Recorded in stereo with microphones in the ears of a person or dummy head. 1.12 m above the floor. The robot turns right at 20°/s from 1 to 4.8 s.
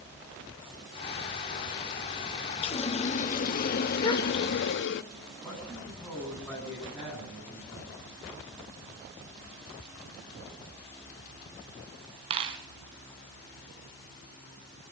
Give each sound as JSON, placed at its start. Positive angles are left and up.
{"t": 2.6, "sound": "a running tap", "azimuth_deg": 30, "distance_m": 0.9}
{"t": 4.0, "sound": "a gasp", "side_deg": 20, "distance_m": 2.0}
{"t": 5.4, "sound": "a man speaking", "side_deg": 5, "distance_m": 9.0}
{"t": 12.3, "sound": "a dropped coin", "side_deg": -40, "distance_m": 2.0}